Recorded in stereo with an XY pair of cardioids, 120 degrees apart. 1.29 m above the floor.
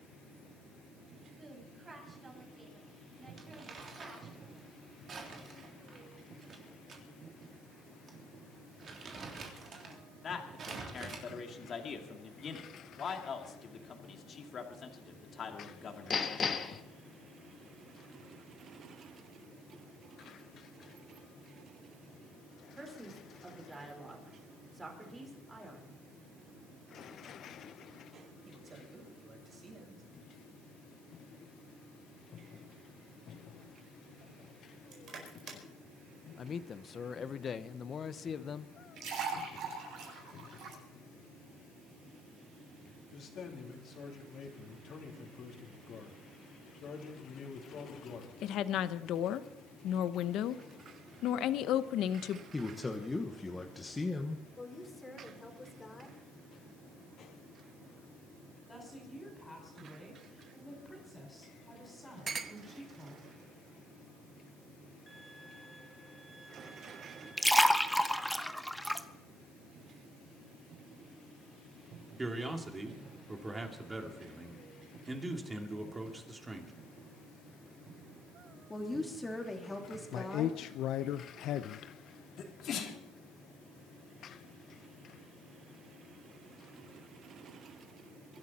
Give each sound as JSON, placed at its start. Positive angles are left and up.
{"t": 1.4, "sound": "a woman speaking", "azimuth_deg": -30, "distance_m": 7.0}
{"t": 3.4, "sound": "crumpling", "azimuth_deg": -45, "distance_m": 3.0}
{"t": 10.2, "sound": "a man speaking", "azimuth_deg": 40, "distance_m": 2.5}
{"t": 16.1, "sound": "hammering", "azimuth_deg": 35, "distance_m": 1.6}
{"t": 22.8, "sound": "a man speaking", "azimuth_deg": -20, "distance_m": 4.5}
{"t": 28.4, "sound": "a man speaking", "azimuth_deg": -40, "distance_m": 8.0}
{"t": 34.9, "sound": "crushing", "azimuth_deg": -55, "distance_m": 5.0}
{"t": 36.4, "sound": "a man speaking", "azimuth_deg": 35, "distance_m": 0.8}
{"t": 39.0, "sound": "a splash", "azimuth_deg": -70, "distance_m": 9.0}
{"t": 43.1, "sound": "a man speaking", "azimuth_deg": 50, "distance_m": 3.5}
{"t": 48.4, "sound": "a woman speaking", "azimuth_deg": 65, "distance_m": 0.9}
{"t": 52.5, "sound": "a man speaking", "azimuth_deg": 15, "distance_m": 1.3}
{"t": 54.6, "sound": "a woman speaking", "azimuth_deg": 15, "distance_m": 4.5}
{"t": 58.7, "sound": "a woman speaking", "azimuth_deg": 10, "distance_m": 5.5}
{"t": 62.3, "sound": "a clink", "azimuth_deg": -35, "distance_m": 1.0}
{"t": 65.1, "sound": "a violin", "azimuth_deg": -15, "distance_m": 6.5}
{"t": 67.4, "sound": "a splash", "azimuth_deg": 0, "distance_m": 1.0}
{"t": 72.2, "sound": "a man speaking", "azimuth_deg": -20, "distance_m": 2.5}
{"t": 78.7, "sound": "a woman speaking", "azimuth_deg": 10, "distance_m": 3.5}
{"t": 80.1, "sound": "a man speaking", "azimuth_deg": 65, "distance_m": 0.7}
{"t": 82.4, "sound": "a sneeze", "azimuth_deg": 55, "distance_m": 3.0}